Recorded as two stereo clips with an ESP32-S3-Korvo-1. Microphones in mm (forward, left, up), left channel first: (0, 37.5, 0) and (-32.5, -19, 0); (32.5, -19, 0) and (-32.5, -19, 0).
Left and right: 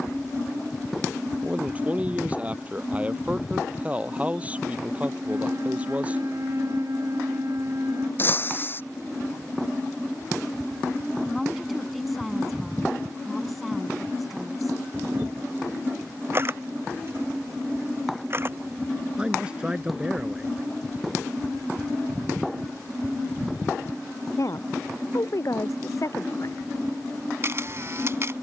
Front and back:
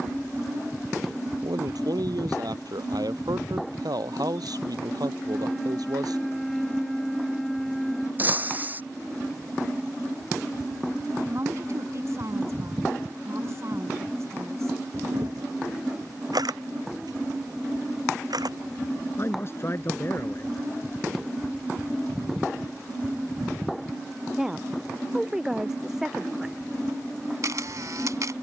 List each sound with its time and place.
1.4 s a man speaking: 170° left
5.2 s a flute: 85° right
8.2 s breaking glass: 115° left
11.3 s a woman speaking: 150° left
14.9 s a camera shutter: 170° right
19.2 s a man speaking: 45° right
24.4 s a woman speaking: 100° left
27.4 s a camera shutter: 160° right